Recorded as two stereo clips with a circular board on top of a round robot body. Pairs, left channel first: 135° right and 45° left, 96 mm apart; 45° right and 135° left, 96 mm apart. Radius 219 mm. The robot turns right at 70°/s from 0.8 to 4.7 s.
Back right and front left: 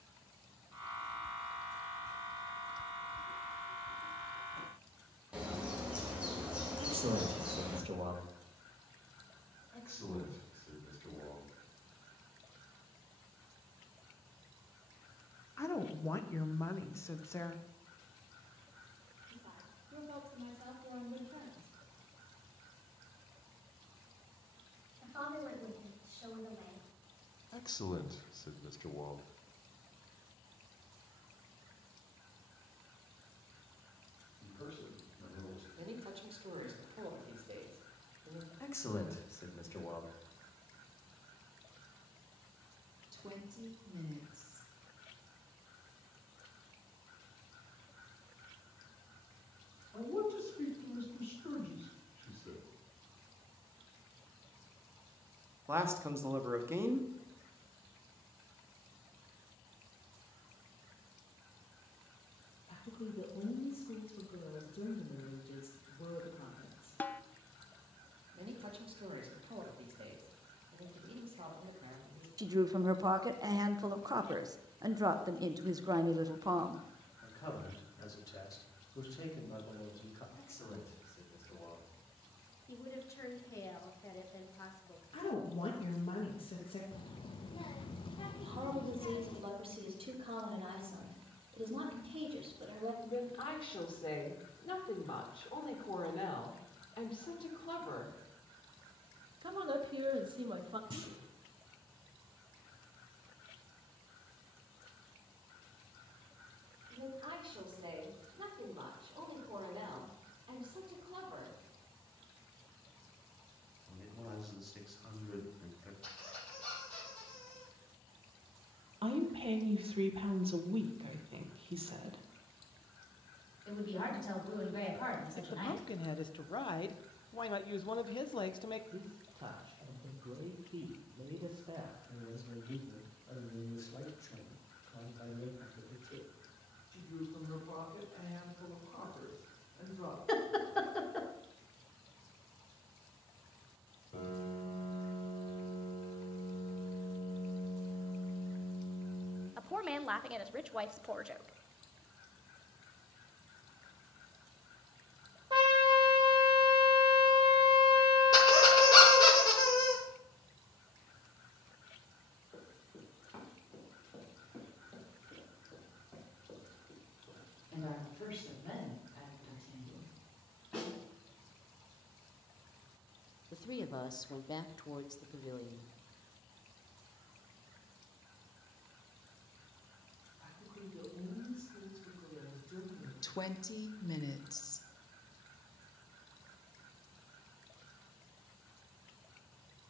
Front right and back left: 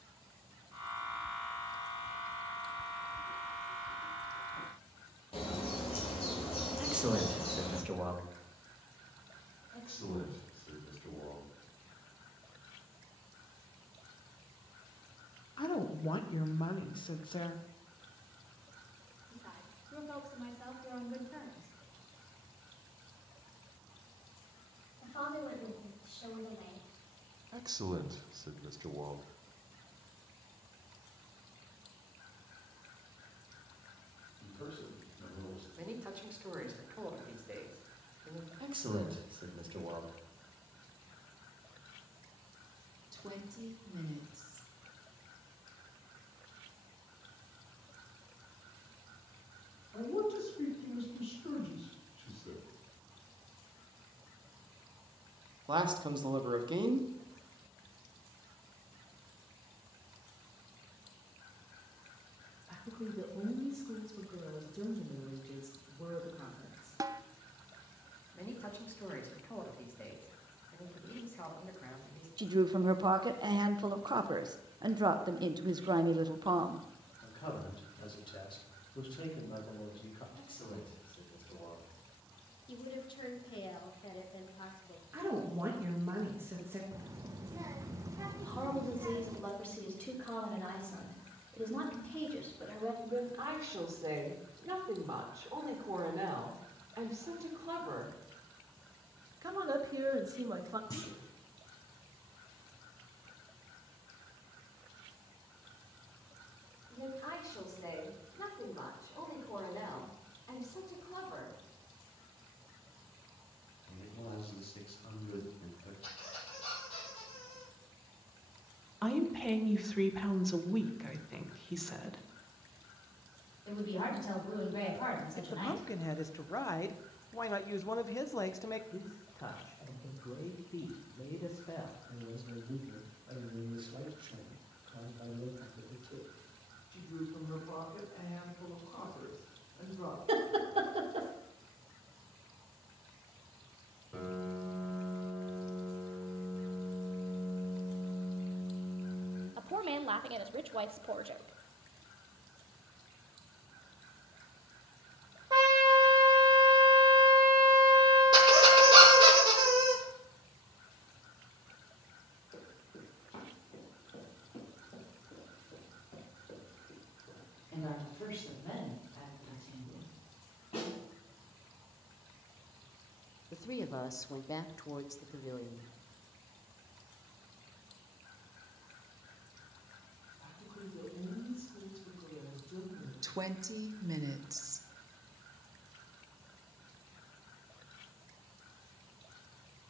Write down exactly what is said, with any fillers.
"Excellent," said Mister Wally. "Excellent," said Mister Wall. "I don't want your money," said Sarah. "Besides, your folks and myself were on good terms." "My father went with me to show her the way." "Excellent," said Mister Wall. In person, Monroe's many touching stories are told of these days. It was excellent, said Mister Wall. Twenty minutes. "I want to speak to Mister Sturgis," she said. Last comes the lover of game. Practically the only schools for girls during the Middle Ages were the convents. Many touching stories are told of these days, and he could even solve in the ground with his... She drew from her pocket a handful of coppers and dropped them into his grimy little palm. A covenant, as a test, was taken by the Lord Teacup. Excellent, said Mister Wall. He would have turned pale had it been possible. I don't want your money, said Sarah. None. The horrible disease of leprosy is too common in Iceland. It is not contagious, but I reckon... But I shall say, nothing much, only coronel. I'm such a clever. Come on up here and see my fun... Then I shall say, nothing much, only coronel. I'm such a clever. twenty-one thousand six hundred fifty. I am paying you three pounds a week, I think, he said. It would be hard to tell blue and gray apart in such a night. If the Pumpkinhead is to ride, why not use one of his legs to make... This touch of the gray feet laid a spell and was no movement other than the slight tremor caused by the impact of the kick. She drew from her pocket a handful of coppers and dropped them. A poor man laughing at his rich wife's poor joke. And our first of many, added D'Artagnan. The three of us went back towards the pavilion. Practically the only schools for girls during the... Twenty minutes.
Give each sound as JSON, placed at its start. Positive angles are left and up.
{"t": 5.3, "sound": "a bird", "azimuth_deg": -35, "distance_m": 2.0}
{"t": 6.8, "sound": "a man speaking", "azimuth_deg": 55, "distance_m": 1.7}
{"t": 9.7, "sound": "a man speaking", "azimuth_deg": -65, "distance_m": 4.5}
{"t": 15.6, "sound": "a woman speaking", "azimuth_deg": -75, "distance_m": 1.0}
{"t": 19.3, "sound": "a woman speaking", "azimuth_deg": 40, "distance_m": 3.0}
{"t": 25.0, "sound": "a woman speaking", "azimuth_deg": -25, "distance_m": 4.5}
{"t": 27.5, "sound": "a man speaking", "azimuth_deg": 180, "distance_m": 0.9}
{"t": 34.4, "sound": "a man speaking", "azimuth_deg": -80, "distance_m": 3.5}
{"t": 35.7, "sound": "a man speaking", "azimuth_deg": 60, "distance_m": 2.0}
{"t": 38.6, "sound": "a man speaking", "azimuth_deg": 165, "distance_m": 1.7}
{"t": 43.1, "sound": "a woman speaking", "azimuth_deg": 80, "distance_m": 1.5}
{"t": 49.9, "sound": "a man speaking", "azimuth_deg": -65, "distance_m": 6.5}
{"t": 55.7, "sound": "a man speaking", "azimuth_deg": 105, "distance_m": 1.3}
{"t": 62.7, "sound": "a woman speaking", "azimuth_deg": -130, "distance_m": 1.8}
{"t": 67.0, "sound": "a snare drum", "azimuth_deg": 160, "distance_m": 0.7}
{"t": 68.3, "sound": "a man speaking", "azimuth_deg": 25, "distance_m": 2.5}
{"t": 72.4, "sound": "a woman speaking", "azimuth_deg": 95, "distance_m": 1.0}
{"t": 77.2, "sound": "a man speaking", "azimuth_deg": -80, "distance_m": 3.0}
{"t": 80.3, "sound": "a man speaking", "azimuth_deg": -70, "distance_m": 3.5}
{"t": 82.7, "sound": "a woman speaking", "azimuth_deg": -75, "distance_m": 2.0}
{"t": 85.1, "sound": "a woman speaking", "azimuth_deg": -160, "distance_m": 1.5}
{"t": 86.9, "sound": "a child speaking", "azimuth_deg": -170, "distance_m": 0.8}
{"t": 88.4, "sound": "a woman speaking", "azimuth_deg": 30, "distance_m": 3.0}
{"t": 93.0, "sound": "a woman speaking", "azimuth_deg": -170, "distance_m": 2.0}
{"t": 99.4, "sound": "a woman speaking", "azimuth_deg": 80, "distance_m": 1.3}
{"t": 100.9, "sound": "a clunk", "azimuth_deg": 5, "distance_m": 0.7}
{"t": 106.9, "sound": "a woman speaking", "azimuth_deg": 5, "distance_m": 3.0}
{"t": 113.9, "sound": "a man speaking", "azimuth_deg": -45, "distance_m": 3.0}
{"t": 116.0, "sound": "a squeak", "azimuth_deg": -55, "distance_m": 4.5}
{"t": 119.0, "sound": "a woman speaking", "azimuth_deg": 45, "distance_m": 1.4}
{"t": 123.7, "sound": "a woman speaking", "azimuth_deg": -90, "distance_m": 5.0}
{"t": 125.4, "sound": "a man speaking", "azimuth_deg": -100, "distance_m": 0.7}
{"t": 128.9, "sound": "a man speaking", "azimuth_deg": 10, "distance_m": 1.3}
{"t": 132.1, "sound": "a man speaking", "azimuth_deg": 165, "distance_m": 2.0}
{"t": 136.9, "sound": "a woman speaking", "azimuth_deg": -85, "distance_m": 4.0}
{"t": 140.3, "sound": "laughter", "azimuth_deg": 145, "distance_m": 1.5}
{"t": 144.1, "sound": "a piano", "azimuth_deg": -125, "distance_m": 2.5}
{"t": 149.6, "sound": "a woman speaking", "azimuth_deg": 125, "distance_m": 0.7}
{"t": 155.5, "sound": "a trumpet", "azimuth_deg": 85, "distance_m": 1.6}
{"t": 158.3, "sound": "a squeak", "azimuth_deg": 175, "distance_m": 1.1}
{"t": 162.5, "sound": "running footsteps", "azimuth_deg": -75, "distance_m": 4.5}
{"t": 167.7, "sound": "a woman speaking", "azimuth_deg": -90, "distance_m": 4.0}
{"t": 170.7, "sound": "a snare drum", "azimuth_deg": -50, "distance_m": 6.5}
{"t": 173.5, "sound": "a woman speaking", "azimuth_deg": -95, "distance_m": 1.0}
{"t": 180.4, "sound": "a woman speaking", "azimuth_deg": -55, "distance_m": 3.5}
{"t": 183.2, "sound": "a woman speaking", "azimuth_deg": -175, "distance_m": 1.0}